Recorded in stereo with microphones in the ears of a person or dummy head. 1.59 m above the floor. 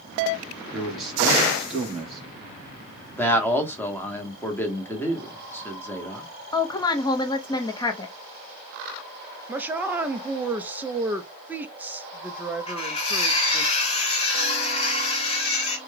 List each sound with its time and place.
0.7 s a man speaking: 5° right (ahead or behind), 1.5 m
3.2 s a man speaking: 10° left (ahead or behind), 1.0 m
6.5 s a woman speaking: 25° left (ahead or behind), 0.7 m
9.5 s a woman speaking: 15° right (ahead or behind), 0.6 m
12.7 s cutlery clinking: 30° left (ahead or behind), 1.2 m